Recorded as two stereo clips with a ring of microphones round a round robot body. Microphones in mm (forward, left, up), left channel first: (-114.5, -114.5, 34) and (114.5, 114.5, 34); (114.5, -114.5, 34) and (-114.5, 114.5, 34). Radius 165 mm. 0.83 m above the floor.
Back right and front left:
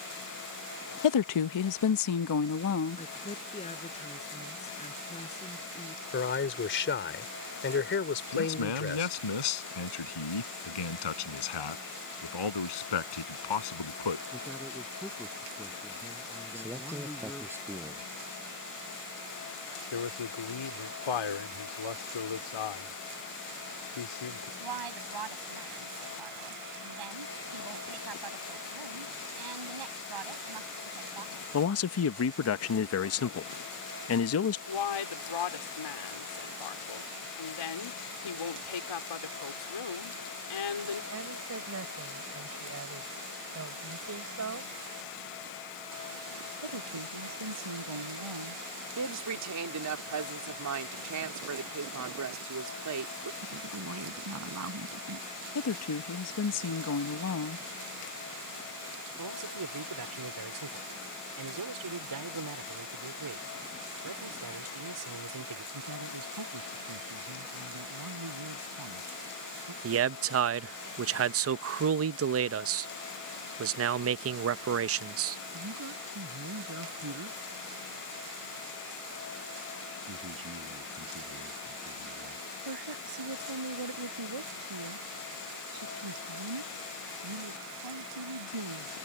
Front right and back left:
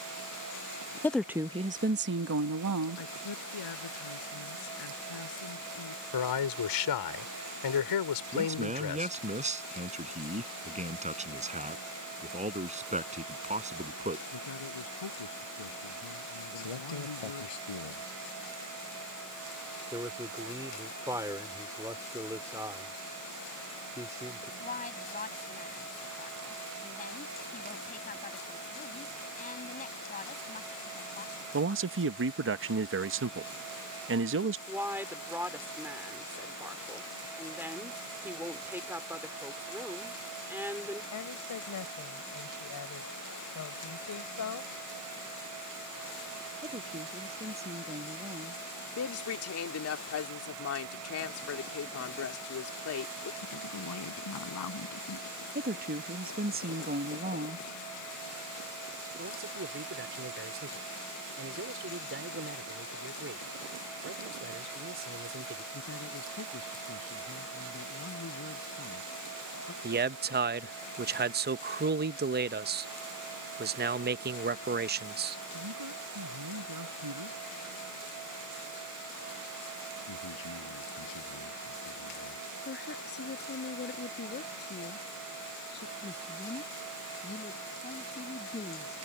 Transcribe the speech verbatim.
Hitherto he has been seen going alone. I clipped the advertisements and fastened. Her eyes were shy, and her hair was plainly yes, dressed. Yes, miss, answered he, again touching his hat, with all the respect he could possibly put. Selecting a pepper spoon. There was a gleam of fire in his lustreless eyes. He seemed to... Wide watchful. Then he will take up other people's and the next product must be... Philosophy of reproduction is very simple, and is illustrated... Why the broadest man, said Bartlett. And then he won't take up other folks' rooms, and... The... Annie said nothing, and she added, don't you think so? Hitherto he has been seen going alone. Bibbs retained enough presence of mind to transfer the capon breast to his plate. The lawyer did not allow him to eat. Hitherto he has been seen going alone. Philosophy of reproduction is very simple, and is illustrated diagrammatically in figure three. Reference letters can be seen as in figure two. It is hopeless to speak to him, and that one new word promised. The ebb tide, which had so cruelly delayed us, was now making reparations. You got to him, Darth Peter? Perhaps you will tell me what it would be worth to you. She has one, you will quite do.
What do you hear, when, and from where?
1.0 s a woman speaking: 130° right; by 3.1 s 170° left
3.0 s a woman speaking: 65° right
6.1 s a man speaking: 75° right
8.3 s a man speaking: 155° right
14.3 s a man speaking: 50° right
16.6 s a man speaking: 40° right
19.9 s a man speaking: 145° right
24.6 s a woman speaking: 25° left
31.5 s a man speaking: 175° right
34.7 s a woman speaking: 140° right
41.1 s a woman speaking: 5° right
46.6 s a woman speaking: 60° left
49.0 s a woman speaking: 5° left
53.4 s a woman speaking: 5° right
55.5 s a woman speaking: 165° right
59.2 s a man speaking: 80° left
65.7 s a man speaking: 10° left
69.8 s a man speaking: 80° left
75.5 s a man speaking: 95° left
80.1 s a man speaking: 10° right
82.7 s a woman speaking: 15° left
86.0 s a man speaking: 30° left